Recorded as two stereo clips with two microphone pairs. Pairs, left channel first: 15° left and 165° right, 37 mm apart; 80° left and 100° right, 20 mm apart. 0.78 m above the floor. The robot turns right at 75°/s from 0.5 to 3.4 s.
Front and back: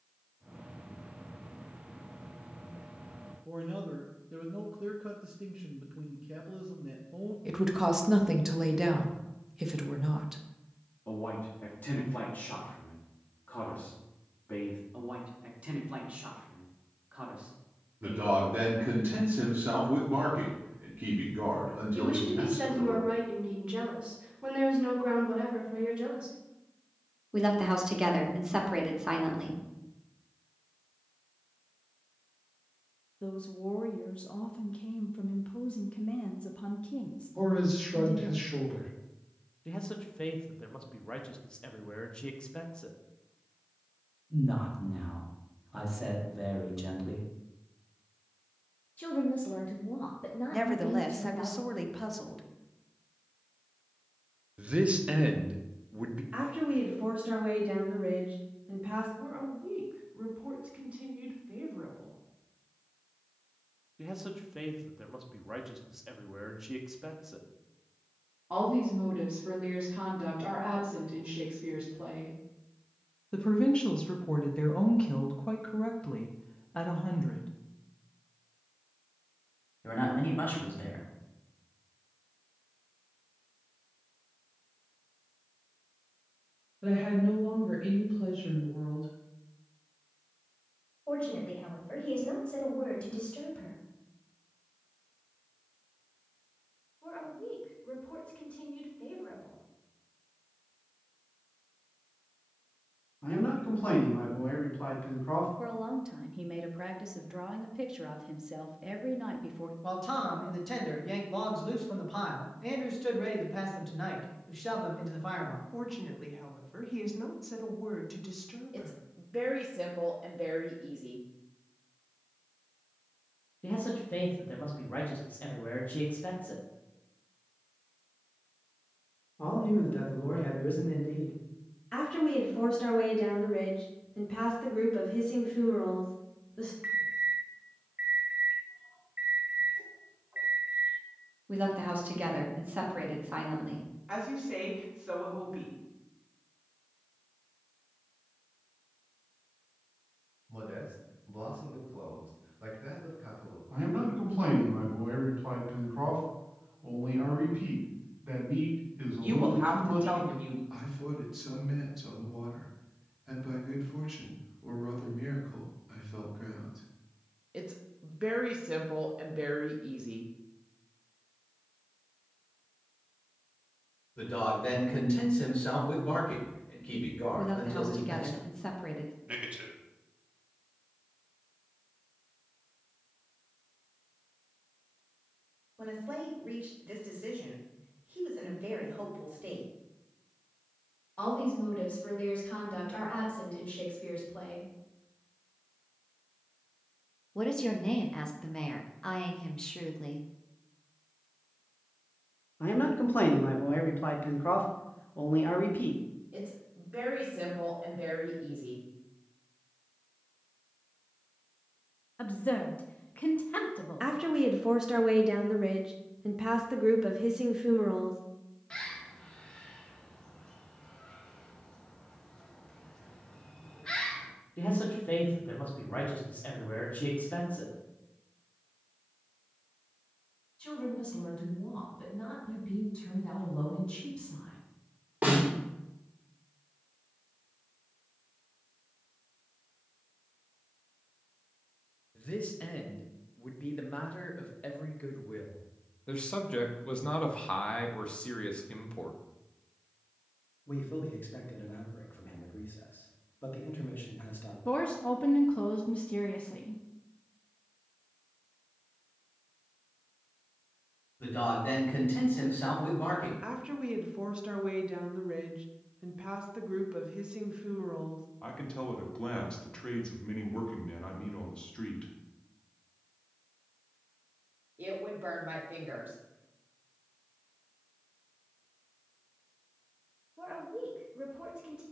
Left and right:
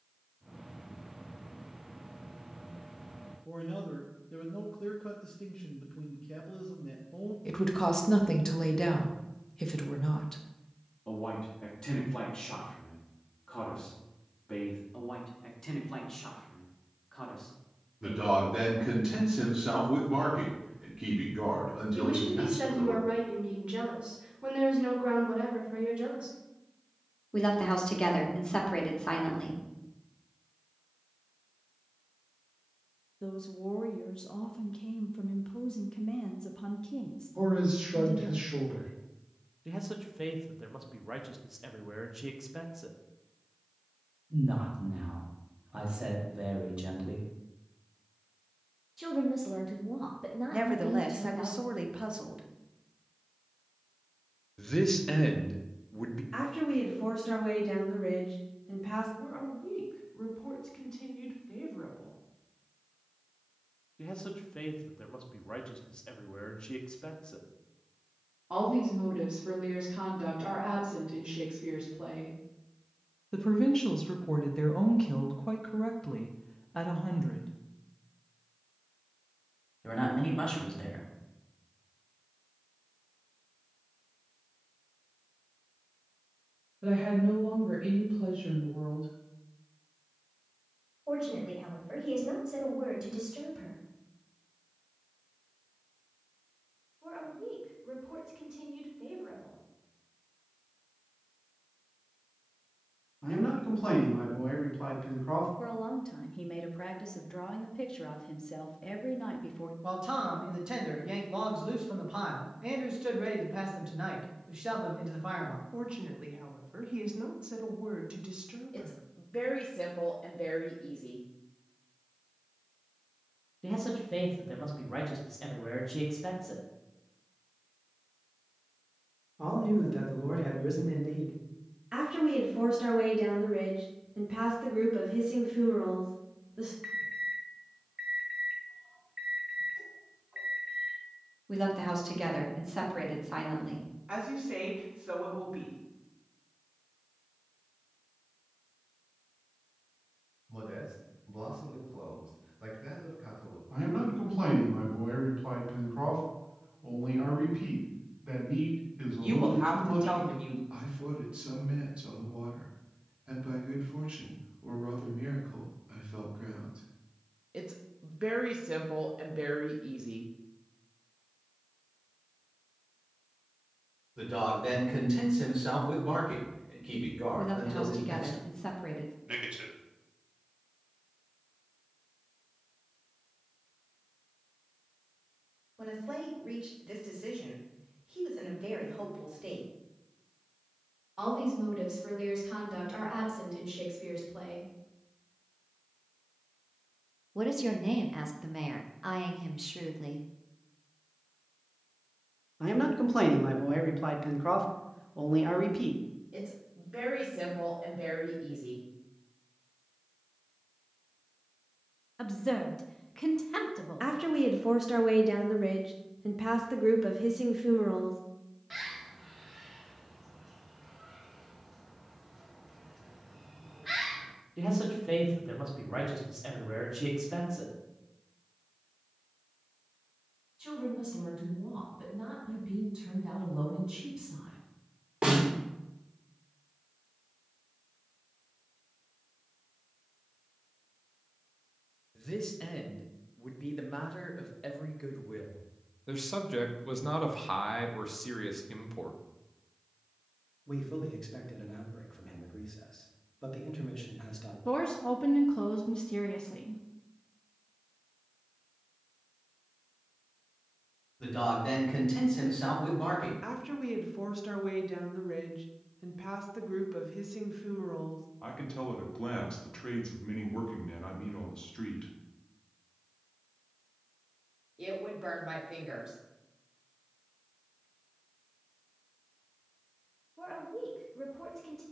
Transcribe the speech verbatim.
It would cost nothing to lay down, if it were not. A white actinic light shot from him, caught us, bathed. A white actinic light shot from him, caught us. The dog then contents himself with barking and keeping guard You until wish he to be has to said you are move. right in being jealous, when there is no ground whatever for your jealousy. We left the house together and separated silently. Those warriors often came from imposing commands upon kings. Horace And shrugged his today, shoulders. She has such faith that there must be righteousness everywhere, and she expects it. Not now, I said very gently. Children must learn to walk, but not do things Nevertheless, I was without. sorely puzzled. This end would be. After we had forced our way down the ridge and passed. For a week, reports continued favorable. She has such faith that there must be righteousness everywhere, and she expects it. All these motives for Lear's conduct are absent in Shakespeare's play. The provincials reported their own killed quite correctly, at a hundred. There were not many mushrooms there. But I had no longer any pleasure in the world. Fortunately, however, he has not said a word to disturb her. For a week, reports continued favorable. I am not complaining, my boy, replied Pencroft. For a long time he made a practice of drawing a picture of himself every night before. While Tom, in the tender, yanked logs loose from the pile, Andrew stood ready to pass them to Nike, who shoved them into the firebox. Fortunately, however, he has not said a word to disturb It's her. Very simple and very easy. She has such faith that there must be righteousness everywhere, and she expects it. All knew that the Lord had risen indeed. After we had forced our way down the ridge and past the group of hissing fumaroles, the We left the house together and separated silently. As you say, so it will be. Modeste, blossom with cloves, like that of Catullus. I am not complaining, my boy, replied Pencroft. Only I repeat, that meat is a You will little have too to much. tell him you. I floated some minutes on the water, and by good fortune, or rather miracle, I felt ground. It's very simple and very easy. The dog then contents himself with barking and keeping We guard left the until house he pets together him. and separated. Negative. When Aslade reached this decision, he was in a very hopeful state. All these motives for Lear's conduct are absent in Shakespeare's play. What is your name? Asked the mayor, eyeing him shrewdly. I am not complaining, my boy, replied Pencroft. Only I repeat. It's very simple and very easy. Absurd, contemptible. After we had forced our way down the ridge and past the group of hissing fumaroles, She has such faith that there must be righteousness everywhere, and she expects it. Children must learn to walk, but not by being turned out alone in Cheapside. This end would be the matter of every good will. Their subject was not of high or serious import. We fully expected an outbreak from him at recess, but the intermission has taught. Doors opened and closed mysteriously. The dog then contents himself with barking. After we had forced our way down the ridge and past the group of hissing fumaroles, I can tell at a glance the trades of many working men I meet on the street. It would burn my fingers. For a week, reports continue.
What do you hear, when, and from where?
3.5 s a man speaking: 135° left, 0.8 m
7.5 s a woman speaking: 125° left, 0.8 m
11.1 s a man speaking: 25° left, 1.3 m
14.9 s a man speaking: 150° left, 1.5 m
18.0 s a man speaking: 160° right, 1.2 m
21.9 s a woman speaking: 110° right, 2.5 m
27.3 s a woman speaking: 120° left, 1.1 m
33.2 s a woman speaking: 55° left, 0.5 m
37.4 s a man speaking: 85° right, 1.8 m
39.6 s a man speaking: 30° right, 0.7 m
44.3 s a man speaking: 80° right, 1.6 m
49.0 s a woman speaking: 20° right, 0.7 m
50.5 s a woman speaking: 80° right, 0.8 m
54.6 s a man speaking: 150° left, 0.8 m
56.3 s a woman speaking: 155° left, 1.4 m
59.2 s a woman speaking: 145° left, 2.0 m
64.0 s a man speaking: 115° left, 0.8 m
68.5 s a woman speaking: 120° right, 1.6 m
73.3 s a woman speaking: 40° left, 0.6 m
79.8 s a man speaking: 30° left, 1.9 m
86.8 s a woman speaking: 90° right, 1.3 m
91.1 s a woman speaking: 45° right, 3 m
97.0 s a woman speaking: 45° right, 3 m
103.2 s a man speaking: 45° left, 1.7 m
105.6 s a woman speaking: 125° left, 0.9 m
109.8 s a man speaking: 75° right, 1.4 m
115.7 s a woman speaking: 80° right, 1.1 m
118.7 s a woman speaking: 125° left, 0.8 m
123.6 s a man speaking: 5° left, 1.0 m
129.4 s a man speaking: 25° right, 1.8 m
131.9 s a woman speaking: 55° right, 1.3 m
136.8 s an alarm: 135° right, 3 m
141.5 s a woman speaking: 170° right, 1.4 m
144.1 s a woman speaking: 105° right, 2 m
150.5 s a man speaking: 130° right, 3 m
153.7 s a man speaking: 145° right, 2.5 m
159.2 s a woman speaking: 130° right, 1.2 m
160.7 s a man speaking: 90° right, 1.8 m
167.5 s a woman speaking: 120° right, 0.7 m
174.2 s a man speaking: 35° right, 2.5 m
177.4 s a woman speaking: 75° left, 0.7 m
179.3 s a man speaking: 120° right, 1.4 m
185.8 s a woman speaking: 130° right, 2.5 m
191.2 s a woman speaking: 35° right, 3 m
197.3 s a woman speaking: 35° right, 0.5 m
202.6 s a man speaking: straight ahead, 0.9 m
206.3 s a woman speaking: 135° right, 1.9 m
212.2 s a woman speaking: 15° left, 0.6 m
214.0 s a woman speaking: 150° right, 0.5 m
218.7 s a bird: 15° right, 1.0 m
224.6 s a man speaking: 30° right, 1.6 m
230.6 s a woman speaking: 45° right, 3.5 m
235.2 s a snare drum: 130° right, 2.5 m
242.2 s a man speaking: 35° left, 0.9 m
246.1 s a man speaking: straight ahead, 0.7 m
250.7 s a man speaking: 10° left, 1.3 m
254.7 s a woman speaking: 50° left, 0.6 m
261.2 s a man speaking: 30° left, 2.0 m
263.4 s a woman speaking: 175° right, 0.8 m
268.4 s a man speaking: 65° left, 1.1 m
274.8 s a woman speaking: 155° right, 2 m
280.4 s a woman speaking: 150° left, 1.1 m